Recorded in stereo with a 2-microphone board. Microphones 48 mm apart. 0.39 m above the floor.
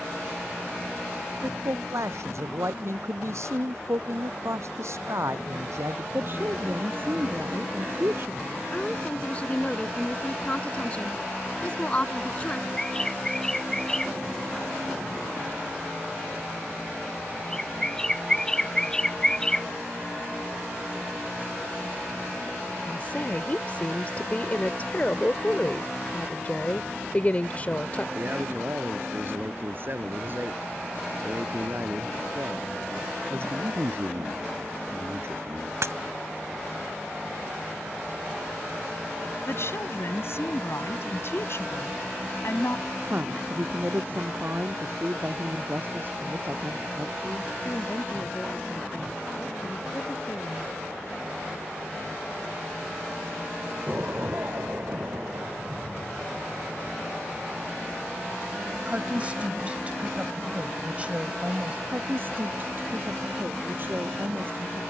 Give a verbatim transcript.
Fitful flashes of lightning could be seen poking across the sky in jagged... The children seem very appreciative. I think they should be noticed and receive prompt attention. This will offer a chance. Say, he seems to be in a terrible hurry, added Jerry, beginning to show a touch. The average of all youngsters in eighteen seventy was eight, or eighteen ninety, twelve. Has Valentine's really interesting? The children seem bright and teachable, and not prone to be committed some crime pursued by human justice to look like unexpected. The inventor of all such mischief is overhearing. Parky stooped to pick up the cake, which lay almost. Parky stooped to pick up the cake, which lay almost completely.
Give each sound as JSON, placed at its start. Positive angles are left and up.
{"t": 1.4, "sound": "a man speaking", "side_deg": -70}
{"t": 6.1, "sound": "a woman speaking", "side_deg": -45}
{"t": 8.7, "sound": "a woman speaking", "side_deg": 25}
{"t": 12.8, "sound": "a bird", "side_deg": 15}
{"t": 22.9, "sound": "a woman speaking", "side_deg": 35}
{"t": 28.1, "sound": "a man speaking", "side_deg": -45}
{"t": 33.3, "sound": "a man speaking", "side_deg": -55}
{"t": 35.8, "sound": "breaking glass", "side_deg": -70}
{"t": 39.5, "sound": "a woman speaking", "side_deg": 60}
{"t": 43.1, "sound": "a woman speaking", "side_deg": -40}
{"t": 47.6, "sound": "a woman speaking", "side_deg": 55}
{"t": 53.9, "sound": "an explosion", "side_deg": -40}
{"t": 58.9, "sound": "a woman speaking", "side_deg": -25}
{"t": 61.9, "sound": "a woman speaking", "side_deg": -45}